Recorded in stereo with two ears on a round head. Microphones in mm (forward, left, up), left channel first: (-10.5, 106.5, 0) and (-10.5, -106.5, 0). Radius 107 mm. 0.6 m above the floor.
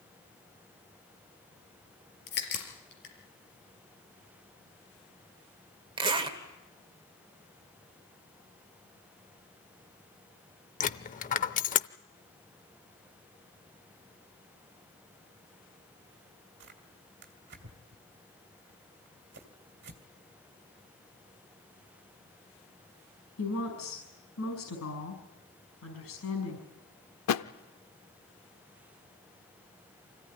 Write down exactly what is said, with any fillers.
He wants, most of all, understanding.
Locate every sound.
2.3 s a crack: 45° left (ahead or behind), 4 m
6.0 s a zipper: 20° right (ahead or behind), 1.5 m
10.8 s a dropped coin: 35° left (ahead or behind), 0.7 m
16.6 s tearing paper: 45° right (ahead or behind), 2.5 m
23.4 s a woman speaking: 70° left (ahead or behind), 5.5 m
27.3 s a thud: 75° left (ahead or behind), 0.8 m